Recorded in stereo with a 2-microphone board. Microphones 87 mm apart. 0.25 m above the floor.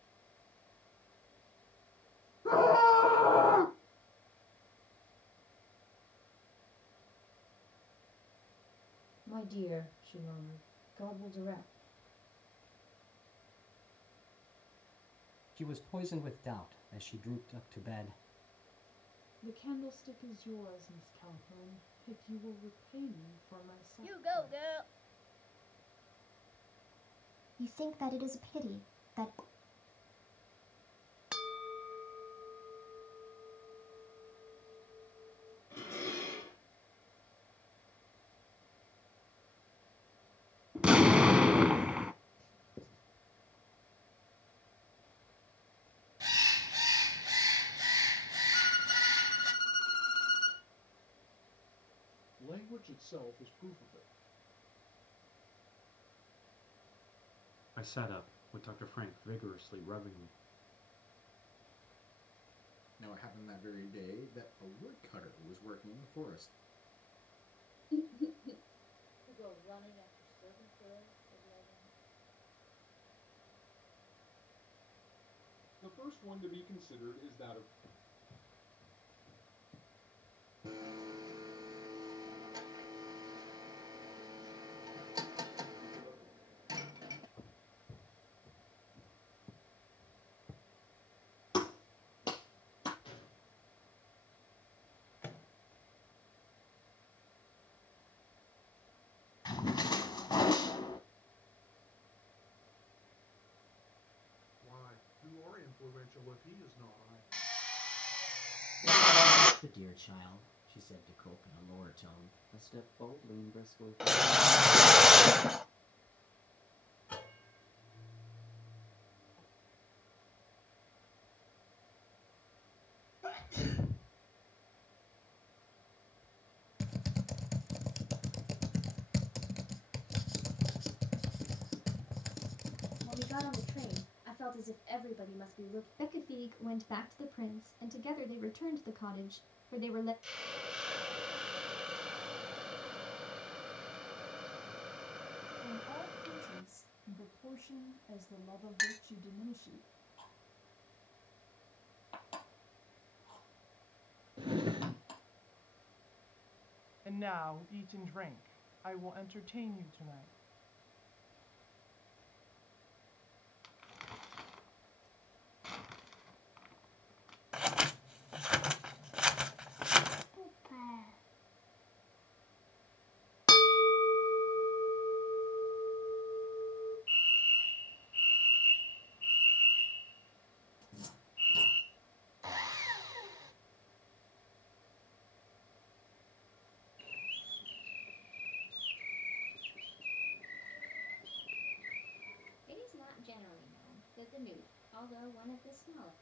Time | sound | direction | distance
2.5 | a scream | 55° left (ahead or behind) | 3.5 m
9.3 | a woman speaking | 55° left (ahead or behind) | 5 m
15.6 | a man speaking | 10° left (ahead or behind) | 1.3 m
19.4 | a woman speaking | 60° left (ahead or behind) | 3 m
24.0 | a child speaking | 15° right (ahead or behind) | 0.7 m
27.6 | a woman speaking | 30° right (ahead or behind) | 1.6 m
29.4 | a pop | 25° left (ahead or behind) | 1.0 m
31.3 | a bell | 10° right (ahead or behind) | 1.0 m
35.7 | dishes clattering | 30° left (ahead or behind) | 4 m
40.8 | an explosion | 10° right (ahead or behind) | 1.0 m
42.4 | writing | 10° left (ahead or behind) | 2.5 m
46.2 | a bird | 45° right (ahead or behind) | 1.1 m
48.5 | a violin | 65° left (ahead or behind) | 1.1 m
52.4 | a man speaking | 55° left (ahead or behind) | 5 m
57.8 | a man speaking | 60° left (ahead or behind) | 2 m
63.0 | a man speaking | 55° left (ahead or behind) | 3 m
67.9 | laughter | 65° left (ahead or behind) | 5 m
69.3 | a woman speaking | 80° left | 5 m
75.8 | a man speaking | 75° left (ahead or behind) | 6.5 m
77.8 | footsteps | 70° left (ahead or behind) | 2 m
80.7 | a blender | 50° right (ahead or behind) | 1.1 m
87.4 | footsteps | 55° left (ahead or behind) | 0.7 m
91.5 | a clap | 55° left (ahead or behind) | 5 m
93.0 | a gunshot | 85° left | 4.5 m
95.2 | a microwave | 25° left (ahead or behind) | 1.2 m
99.5 | a splash | 55° left (ahead or behind) | 1.2 m
104.6 | a man speaking | 35° left (ahead or behind) | 3.5 m
107.3 | a drill | 10° left (ahead or behind) | 1.2 m
109.6 | a man speaking | 55° left (ahead or behind) | 3 m
112.5 | a man speaking | 60° left (ahead or behind) | 5 m
114.0 | a whoosh | 5° right (ahead or behind) | 0.6 m
117.1 | a bell | 15° left (ahead or behind) | 1.8 m
123.2 | a sneeze | 30° left (ahead or behind) | 1.0 m
126.8 | typing on a keyboard | centre (ahead or behind) | 1.4 m
133.0 | a woman speaking | 45° left (ahead or behind) | 4 m
136.0 | a woman speaking | 50° left (ahead or behind) | 2.5 m
140.2 | a hiss | 10° right (ahead or behind) | 0.7 m
145.6 | a woman speaking | 35° left (ahead or behind) | 1.9 m
148.8 | a clink | centre (ahead or behind) | 0.8 m
150.2 | cutlery clinking | 80° left | 3.5 m
154.4 | a drawer | 65° right (ahead or behind) | 0.8 m
157.1 | a woman speaking | 20° right (ahead or behind) | 0.9 m
163.6 | crumpling | 5° right (ahead or behind) | 1.1 m
167.5 | scissors | 10° right (ahead or behind) | 0.9 m
170.3 | a child speaking | 15° left (ahead or behind) | 1.1 m
173.5 | a bell | 55° left (ahead or behind) | 1.6 m
177.1 | a fire alarm | 20° left (ahead or behind) | 3.5 m
180.8 | a cupboard door | 55° left (ahead or behind) | 5 m
182.4 | sawing | 45° right (ahead or behind) | 0.9 m
187.0 | a bird | 10° left (ahead or behind) | 3 m
192.7 | a woman speaking | 75° left (ahead or behind) | 4.5 m